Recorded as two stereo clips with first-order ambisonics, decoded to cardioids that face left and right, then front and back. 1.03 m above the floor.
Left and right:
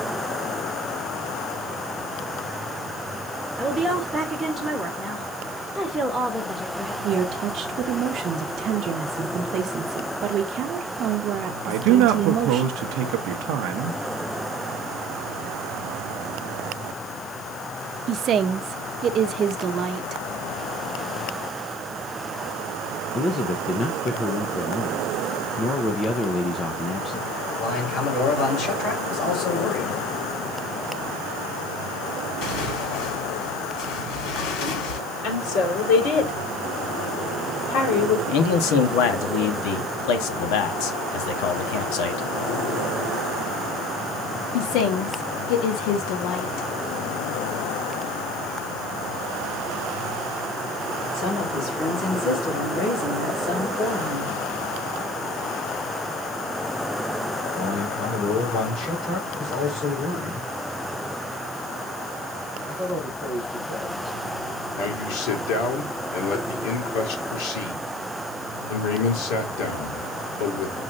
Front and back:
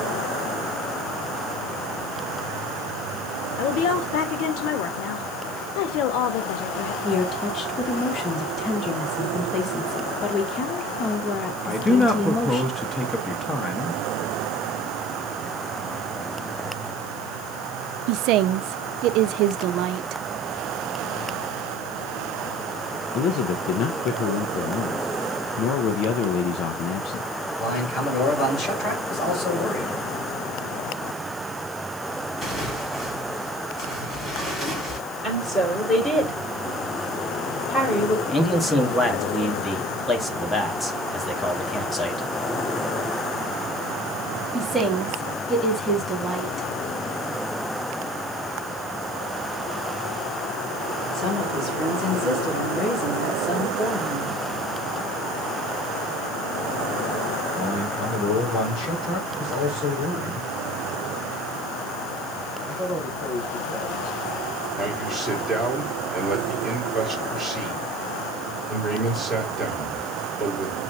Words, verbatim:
I will be off back again to my work now. I feel all the better for it. We are touched with emotions of tenderness and complacency, but we cannot find where at this I do not propose emotion. to take up your time. He sings. It is his delight. Elizabeth did not quit her room for a moment, nor were the other ladies often absent. Blind Commodore von Schuttrak was also worried. So they did. Harry looked. The Indians seemed glad to leave the place of the bats, as they called the campsite. He sings. It is his delight. Some of his friends insisted on raising that son for him. Only Commodore von Schuttrak was also worried. I thought all the praise was bad. Now you sit down and let the inquest proceed. And Raymond sat down, but with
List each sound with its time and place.
3.6 s a woman speaking: straight ahead, 1.3 m
7.0 s a woman speaking: 50° right, 1.0 m
11.7 s a man speaking: 70° right, 0.8 m
18.1 s a woman speaking: 145° right, 0.6 m
23.1 s a man speaking: 20° left, 0.7 m
27.6 s a man speaking: 55° left, 4.5 m
32.4 s tearing paper: 85° left, 3.5 m
35.2 s a woman speaking: 75° left, 4 m
38.3 s a man speaking: 80° left, 1.5 m
44.5 s a woman speaking: 90° left, 1.8 m
51.1 s a woman speaking: 60° left, 4.5 m
57.5 s a man speaking: 40° left, 3.5 m
62.7 s a man speaking: 20° left, 3 m
64.8 s a man speaking: 90° left, 3 m